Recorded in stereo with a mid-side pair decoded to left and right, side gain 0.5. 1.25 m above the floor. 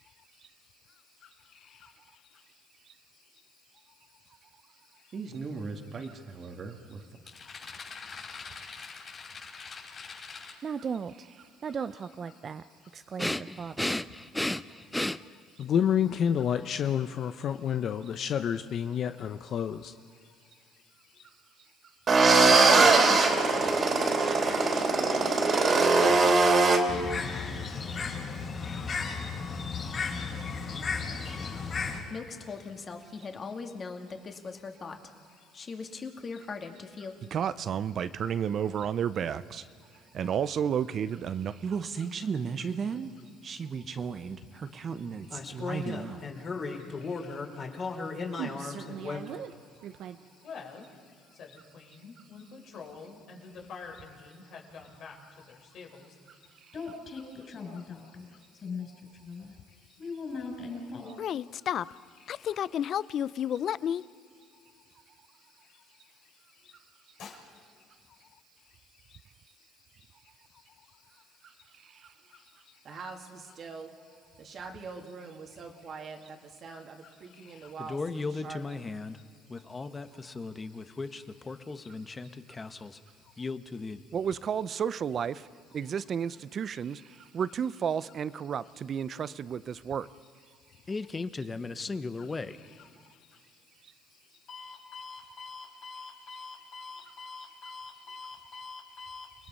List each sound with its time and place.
5.1 s a man speaking: 45° right, 1.9 m
7.3 s a rattle: 40° left, 5.5 m
10.6 s a woman speaking: 45° right, 0.5 m
13.2 s breathing: 5° left, 0.6 m
15.6 s a man speaking: 55° left, 0.7 m
22.1 s a drill: 45° right, 3 m
26.9 s a bird: 40° left, 5 m
32.1 s a woman speaking: 35° left, 2.5 m
37.2 s a man speaking: 55° right, 0.6 m
41.6 s a woman speaking: 45° right, 1.1 m
45.3 s a man speaking: 35° left, 4 m
48.4 s a woman speaking: 70° right, 0.8 m
50.4 s a woman speaking: 60° left, 5 m
56.7 s a woman speaking: 40° left, 7.5 m
61.2 s a woman speaking: 50° left, 0.5 m
67.2 s dishes clattering: 65° left, 4 m
72.8 s a woman speaking: 50° right, 2.5 m
77.8 s a man speaking: 20° left, 1.3 m
84.1 s a man speaking: 50° right, 0.6 m
90.9 s a man speaking: 20° left, 1.1 m
94.5 s an alarm clock: 55° left, 5.5 m